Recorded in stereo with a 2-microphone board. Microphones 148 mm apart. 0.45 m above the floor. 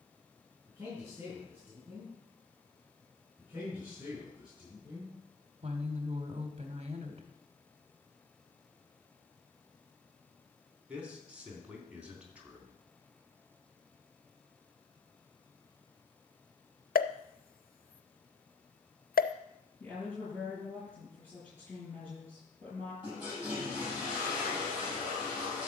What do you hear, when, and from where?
0.7 s a man speaking: 15° right (ahead or behind), 5 m
3.4 s a man speaking: 10° right (ahead or behind), 5 m
5.6 s a woman speaking: 45° right (ahead or behind), 1.4 m
10.9 s a man speaking: 10° right (ahead or behind), 3 m
16.9 s a pop: 85° left, 0.6 m
19.8 s a woman speaking: 15° left (ahead or behind), 7.5 m
23.0 s a toilet flushing: 10° right (ahead or behind), 6.5 m